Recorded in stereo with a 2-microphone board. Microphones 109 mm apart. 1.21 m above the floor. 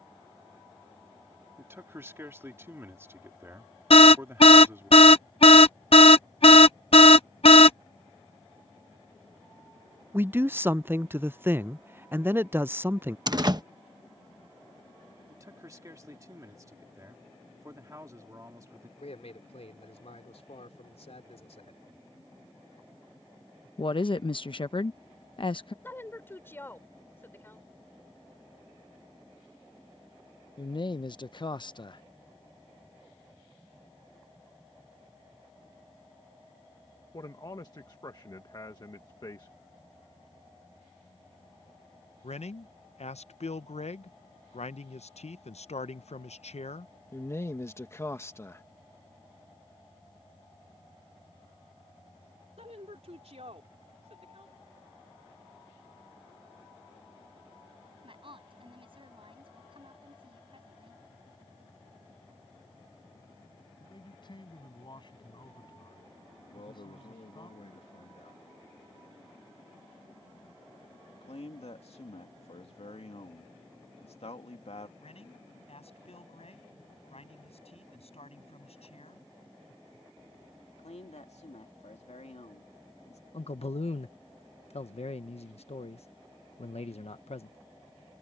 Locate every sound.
1.6 s a man speaking: 20° right (ahead or behind)
3.9 s an alarm: 60° left (ahead or behind)
10.1 s a man speaking: 20° right (ahead or behind)
13.3 s a door slam: 40° right (ahead or behind)
15.3 s a man speaking: 30° right (ahead or behind)
19.0 s a man speaking: 75° left (ahead or behind)
23.8 s a woman speaking: 50° left (ahead or behind)
25.8 s a woman speaking: 20° left (ahead or behind)
30.6 s a man speaking: 45° left (ahead or behind)
37.1 s a man speaking: 40° left (ahead or behind)
42.2 s a man speaking: 80° left
47.1 s a man speaking: 25° left (ahead or behind)
52.6 s a woman speaking: 70° right (ahead or behind)
58.0 s a woman speaking: 55° right (ahead or behind)
63.8 s a man speaking: 45° left (ahead or behind)
66.5 s a man speaking: 70° left (ahead or behind)
71.2 s a man speaking: 70° left (ahead or behind)
75.0 s a man speaking: 70° left (ahead or behind)
80.8 s a man speaking: 85° left
83.3 s a man speaking: 70° left (ahead or behind)